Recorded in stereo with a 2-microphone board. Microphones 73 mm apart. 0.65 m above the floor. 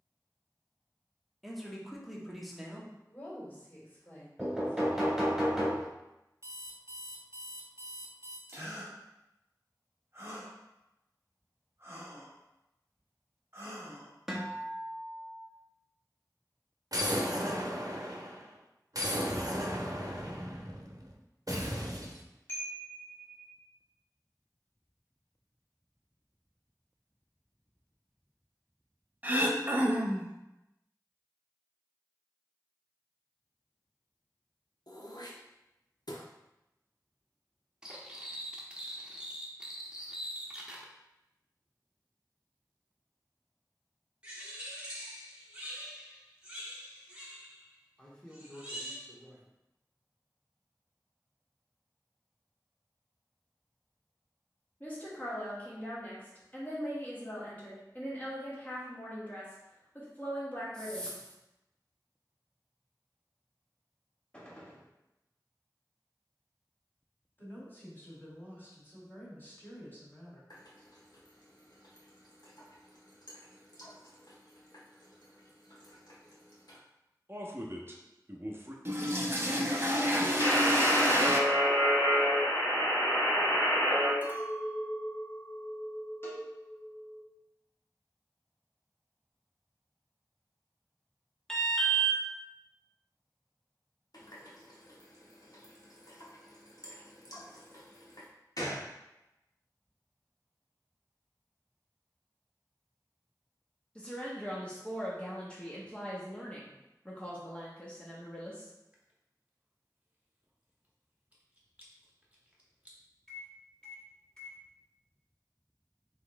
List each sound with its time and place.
1.4 s a man speaking: centre (ahead or behind), 0.9 m
3.1 s a woman speaking: 25° left (ahead or behind), 2.5 m
4.4 s knocking: 5° right (ahead or behind), 2.0 m
6.4 s an alarm clock: 45° right (ahead or behind), 0.8 m
8.5 s a gasp: 35° right (ahead or behind), 1.6 m
14.3 s a guitar: 5° right (ahead or behind), 1.0 m
16.9 s an explosion: 55° right (ahead or behind), 0.6 m
22.5 s a chime: 30° left (ahead or behind), 1.2 m
29.2 s throat clearing: 25° right (ahead or behind), 0.5 m
34.9 s throat clearing: 70° left (ahead or behind), 0.6 m
37.8 s cutlery clinking: 10° right (ahead or behind), 0.6 m
44.2 s a bird: 15° right (ahead or behind), 1.0 m
48.0 s a man speaking: 10° left (ahead or behind), 1.2 m
54.8 s a woman speaking: 25° left (ahead or behind), 1.4 m
60.7 s a whoosh: 10° left (ahead or behind), 0.8 m
64.3 s a gunshot: 15° left (ahead or behind), 0.9 m
67.4 s a woman speaking: 30° left (ahead or behind), 2 m
70.5 s a running tap: 70° left (ahead or behind), 1.0 m
77.3 s a man speaking: 35° right (ahead or behind), 0.7 m
78.8 s a toilet flushing: 35° right (ahead or behind), 0.6 m
80.4 s a buzzer: 45° left (ahead or behind), 1.7 m
84.2 s a clink: 20° right (ahead or behind), 1.1 m
86.2 s a cowbell: 35° left (ahead or behind), 1.1 m
91.5 s an alarm: 5° left (ahead or behind), 0.7 m
94.1 s a running tap: 60° left (ahead or behind), 1.0 m
98.6 s a gunshot: 55° left (ahead or behind), 1.2 m
104.0 s a woman speaking: 15° left (ahead or behind), 0.7 m
108.9 s chewing: 20° right (ahead or behind), 0.9 m
113.3 s a microwave: 10° left (ahead or behind), 1.1 m